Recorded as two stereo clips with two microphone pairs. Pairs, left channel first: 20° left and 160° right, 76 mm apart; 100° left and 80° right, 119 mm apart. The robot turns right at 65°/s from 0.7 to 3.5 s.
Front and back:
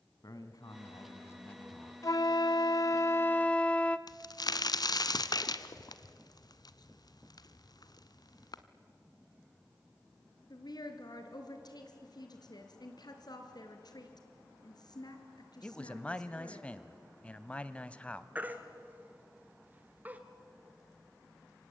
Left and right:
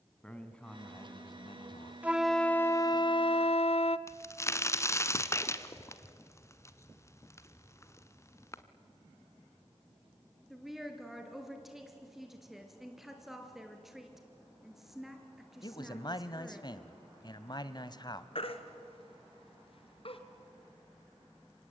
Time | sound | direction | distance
0.2 | a man speaking | 25° left | 2.5 m
2.0 | a flute | 5° right | 0.7 m
4.1 | a crack | 40° left | 1.0 m
10.5 | a woman speaking | 10° left | 3.5 m
15.6 | a man speaking | 85° left | 1.2 m
18.4 | a baby crying | 135° left | 1.8 m